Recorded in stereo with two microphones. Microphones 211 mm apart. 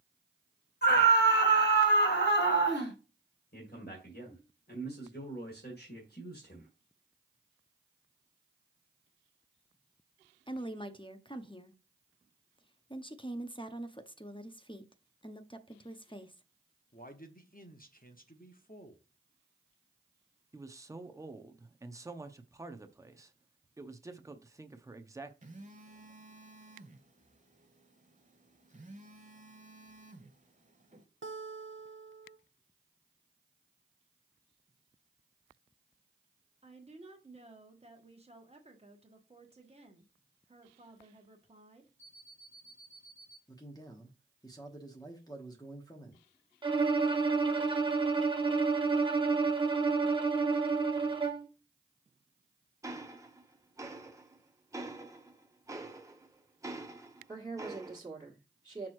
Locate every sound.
0.8 s a scream: 60° left (ahead or behind), 2.5 m; by 3.0 s 70° left (ahead or behind), 4 m
3.5 s a man speaking: 55° left (ahead or behind), 2.0 m
10.5 s a woman speaking: 25° left (ahead or behind), 0.6 m
16.9 s a man speaking: 45° left (ahead or behind), 0.9 m
20.5 s a man speaking: 15° right (ahead or behind), 0.6 m
25.4 s a phone buzzing: 40° right (ahead or behind), 0.9 m
31.2 s a guitar: 80° right, 0.8 m
36.6 s a woman speaking: 30° right (ahead or behind), 1.3 m
42.0 s an alarm clock: 70° left (ahead or behind), 3 m
43.5 s a man speaking: 20° left (ahead or behind), 1.1 m
46.6 s a violin: 25° right (ahead or behind), 1.0 m
52.8 s ticking: 15° right (ahead or behind), 0.8 m
57.3 s a woman speaking: 20° right (ahead or behind), 1.7 m